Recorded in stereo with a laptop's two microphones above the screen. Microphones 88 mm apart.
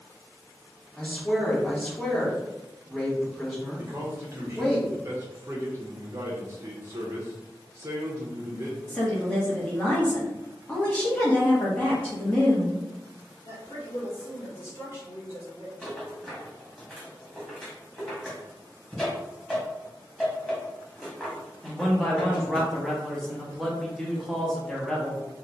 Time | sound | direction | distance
1.0 | a woman speaking | 15° left (ahead or behind) | 1.8 m
3.8 | a man speaking | 30° right (ahead or behind) | 0.6 m
8.9 | a woman speaking | 20° left (ahead or behind) | 0.9 m
13.4 | a woman speaking | 50° left (ahead or behind) | 1.9 m
15.8 | a rattle | 10° left (ahead or behind) | 1.5 m
21.6 | a man speaking | 5° left (ahead or behind) | 0.7 m